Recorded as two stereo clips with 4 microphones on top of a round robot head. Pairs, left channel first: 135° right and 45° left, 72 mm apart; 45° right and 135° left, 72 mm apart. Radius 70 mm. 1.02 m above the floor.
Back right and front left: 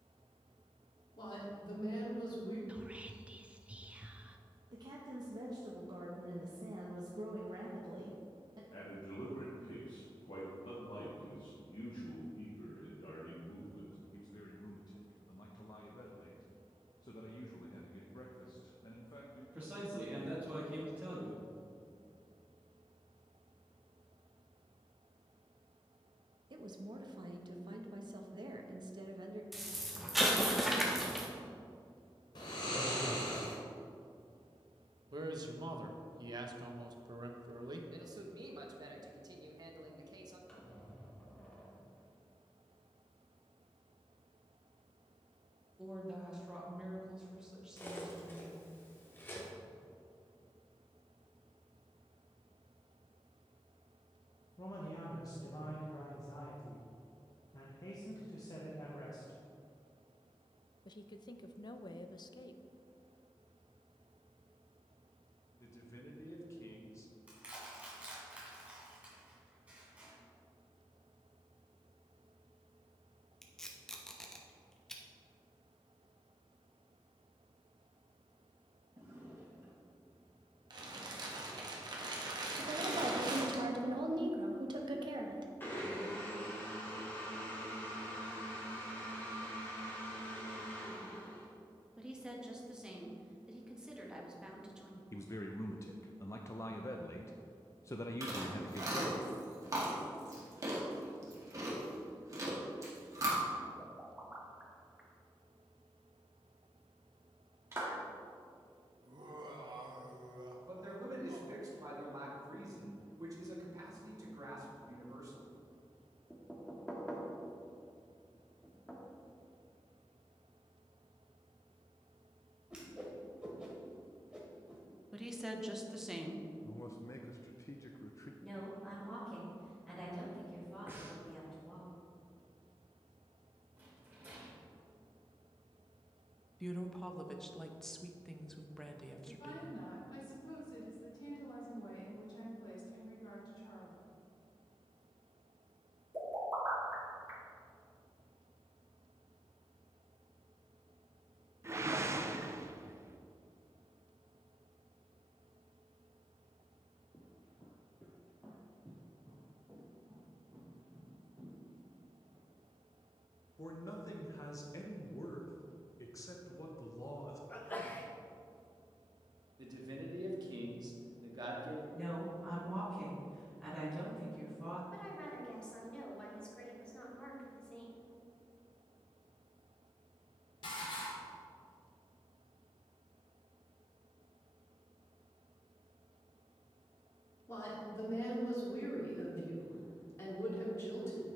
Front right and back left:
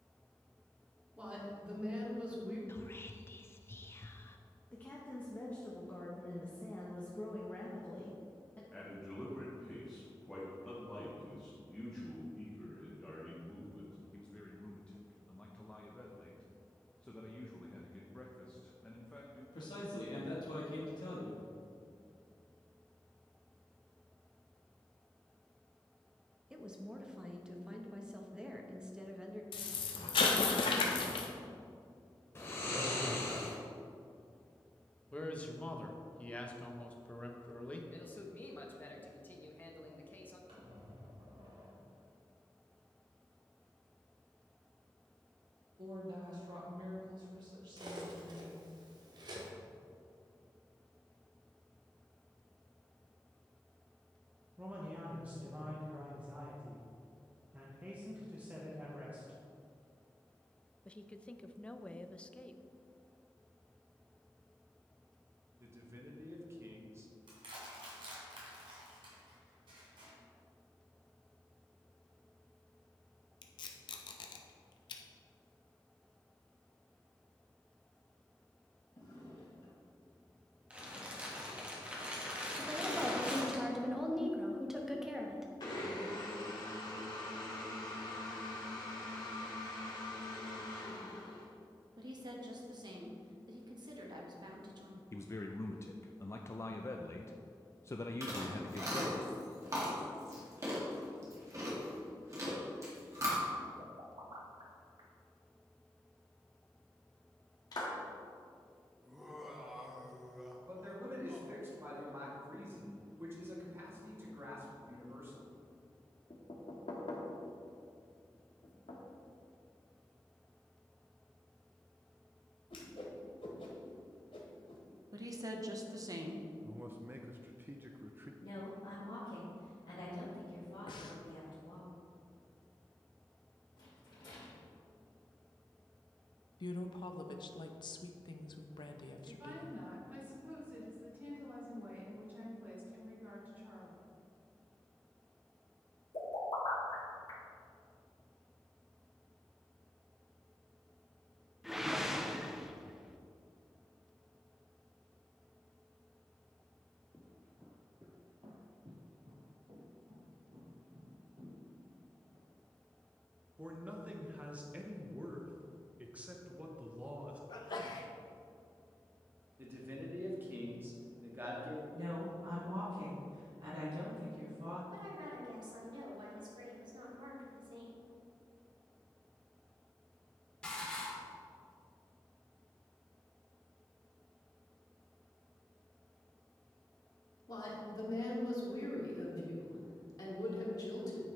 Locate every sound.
1.2 s a woman speaking: 150° right, 2.5 m
2.7 s whispering: 15° right, 0.9 m
4.7 s a woman speaking: 25° left, 0.9 m
8.7 s a man speaking: 125° right, 1.6 m
14.1 s a man speaking: 120° right, 0.9 m
19.5 s a man speaking: 25° right, 1.4 m
26.5 s a woman speaking: 55° left, 1.0 m
29.5 s an explosion: 45° right, 0.9 m
32.4 s snoring: 100° right, 1.4 m
35.1 s a man speaking: 25° left, 0.9 m
37.9 s a man speaking: 20° left, 1.3 m
40.5 s a squeak: 145° left, 2 m
45.8 s a woman speaking: 125° left, 3 m
47.8 s cutlery clinking: 165° left, 1.3 m
54.6 s a man speaking: 155° right, 1.2 m
60.9 s a woman speaking: 120° right, 0.6 m
65.6 s a man speaking: 175° right, 1.6 m
67.3 s crushing: 120° left, 2.5 m
73.4 s tape being pulled: 50° right, 0.9 m
79.0 s a drawer: 10° right, 3.5 m
80.7 s crumpling: 60° left, 1.6 m
82.6 s a woman speaking: 50° left, 1.2 m
85.6 s a blender: 70° right, 2.5 m
92.0 s a woman speaking: 125° left, 1.7 m
95.1 s a man speaking: 90° right, 0.5 m
98.2 s chewing: 90° left, 2.5 m
103.8 s a pop: 120° left, 1.5 m
107.7 s a clap: 10° right, 1.9 m
109.0 s laughter: 50° left, 1.5 m
110.7 s a man speaking: 80° left, 2.5 m
116.3 s knocking: 50° right, 1.3 m
122.7 s a whoosh: 35° right, 1.1 m
125.1 s a woman speaking: 130° left, 1.1 m
126.6 s a man speaking: 170° right, 0.6 m
128.4 s a woman speaking: 45° right, 1.9 m
130.9 s breathing: 20° right, 0.6 m
133.8 s a rattle: 20° right, 3 m
136.6 s a woman speaking: 50° right, 0.8 m
139.2 s a woman speaking: 160° right, 3 m
146.1 s a pop: 15° right, 2.5 m
151.6 s a whoosh: 55° left, 0.7 m
157.1 s footsteps: 100° right, 1.3 m; by 162.4 s 105° left, 5 m
163.6 s a man speaking: 160° right, 1.0 m
167.5 s a sneeze: 65° right, 0.7 m
169.6 s a man speaking: 75° left, 1.7 m
171.9 s a woman speaking: 145° left, 3.5 m
174.9 s a woman speaking: 150° left, 2.5 m
180.6 s dishes clattering: 120° right, 1.7 m
187.5 s a woman speaking: 80° right, 2.5 m